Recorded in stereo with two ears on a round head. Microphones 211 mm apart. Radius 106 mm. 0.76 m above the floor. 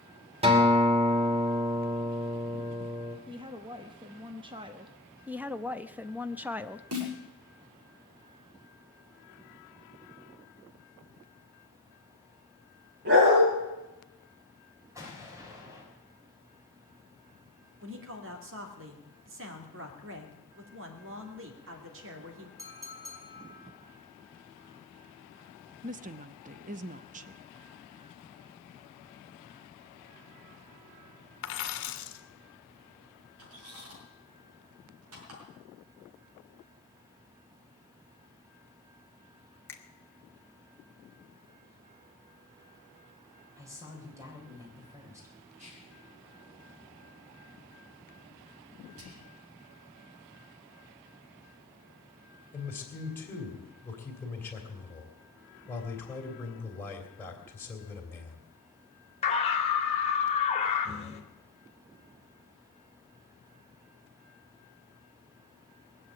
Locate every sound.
0.4 s a guitar: 25° right (ahead or behind), 2.5 m
3.3 s a woman speaking: 20° right (ahead or behind), 1.0 m
5.3 s a woman speaking: 5° right (ahead or behind), 0.6 m
6.9 s a snare drum: 75° right (ahead or behind), 5.5 m
13.1 s a dog barking: 50° right (ahead or behind), 6 m
14.9 s an explosion: 15° right (ahead or behind), 4.5 m
17.8 s a man speaking: 55° right (ahead or behind), 2.5 m
22.6 s a clink: 15° right (ahead or behind), 3 m
25.8 s a woman speaking: 35° right (ahead or behind), 0.7 m
31.4 s a dropped coin: 55° left (ahead or behind), 1.5 m
33.4 s a squeak: 70° right (ahead or behind), 5 m
39.7 s a finger snap: 10° left (ahead or behind), 1.3 m
43.6 s a woman speaking: 15° right (ahead or behind), 4.5 m
45.6 s whispering: 30° right (ahead or behind), 7.5 m
49.0 s whispering: 65° right (ahead or behind), 4 m
52.5 s a man speaking: 10° left (ahead or behind), 3 m
59.2 s a scream: 30° left (ahead or behind), 2.5 m